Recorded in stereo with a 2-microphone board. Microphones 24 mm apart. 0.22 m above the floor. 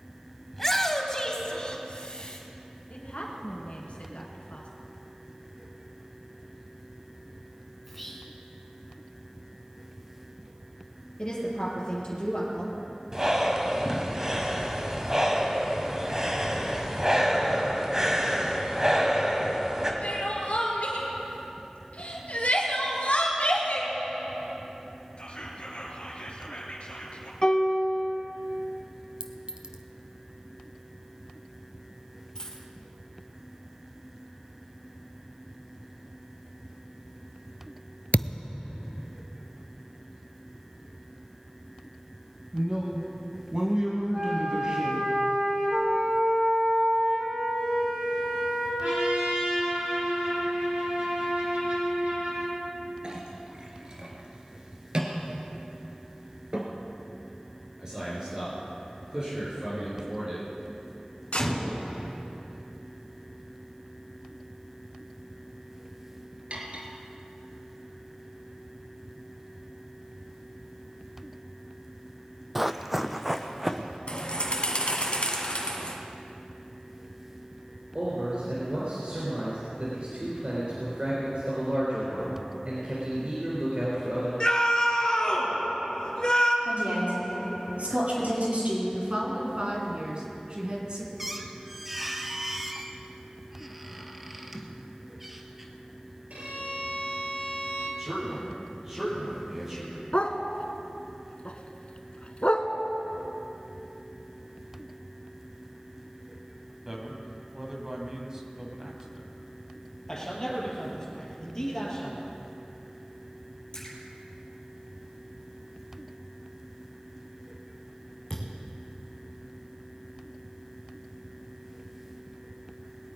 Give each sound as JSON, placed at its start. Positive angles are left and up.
{"t": 0.5, "sound": "a shout", "side_deg": 10, "distance_m": 1.3}
{"t": 2.9, "sound": "a woman speaking", "side_deg": 60, "distance_m": 3.0}
{"t": 7.8, "sound": "whispering", "side_deg": 5, "distance_m": 2.5}
{"t": 11.2, "sound": "a woman speaking", "side_deg": 30, "distance_m": 4.5}
{"t": 13.1, "sound": "breathing", "side_deg": -25, "distance_m": 1.4}
{"t": 20.0, "sound": "crying", "side_deg": 65, "distance_m": 2.5}
{"t": 25.2, "sound": "whispering", "side_deg": 50, "distance_m": 3.0}
{"t": 27.4, "sound": "a piano", "side_deg": 35, "distance_m": 1.8}
{"t": 29.2, "sound": "a clink", "side_deg": -45, "distance_m": 0.8}
{"t": 32.4, "sound": "a dropped coin", "side_deg": 30, "distance_m": 2.0}
{"t": 38.1, "sound": "a thud", "side_deg": 60, "distance_m": 0.7}
{"t": 42.5, "sound": "a man speaking", "side_deg": -35, "distance_m": 1.4}
{"t": 44.1, "sound": "a flute", "side_deg": -35, "distance_m": 3.5}
{"t": 48.8, "sound": "a trumpet", "side_deg": -60, "distance_m": 6.0}
{"t": 53.0, "sound": "a clink", "side_deg": -35, "distance_m": 2.0}
{"t": 57.8, "sound": "a man speaking", "side_deg": -25, "distance_m": 4.0}
{"t": 61.3, "sound": "a gunshot", "side_deg": 55, "distance_m": 2.5}
{"t": 66.5, "sound": "cutlery clinking", "side_deg": -60, "distance_m": 2.0}
{"t": 72.5, "sound": "running footsteps", "side_deg": -5, "distance_m": 0.5}
{"t": 74.1, "sound": "a bird", "side_deg": 50, "distance_m": 1.9}
{"t": 78.0, "sound": "a man speaking", "side_deg": -55, "distance_m": 3.5}
{"t": 84.4, "sound": "a scream", "side_deg": 30, "distance_m": 3.5}
{"t": 86.7, "sound": "a woman speaking", "side_deg": -75, "distance_m": 6.0}
{"t": 88.9, "sound": "a woman speaking", "side_deg": -35, "distance_m": 2.5}
{"t": 91.2, "sound": "a squeak", "side_deg": -10, "distance_m": 1.3}
{"t": 96.3, "sound": "a violin", "side_deg": -75, "distance_m": 4.5}
{"t": 98.0, "sound": "a man speaking", "side_deg": -15, "distance_m": 6.0}
{"t": 100.1, "sound": "a dog barking", "side_deg": 55, "distance_m": 0.9}
{"t": 106.8, "sound": "a man speaking", "side_deg": -20, "distance_m": 1.6}
{"t": 110.1, "sound": "a man speaking", "side_deg": 25, "distance_m": 4.0}
{"t": 113.7, "sound": "a splash", "side_deg": 30, "distance_m": 5.5}
{"t": 118.3, "sound": "a thud", "side_deg": 15, "distance_m": 3.0}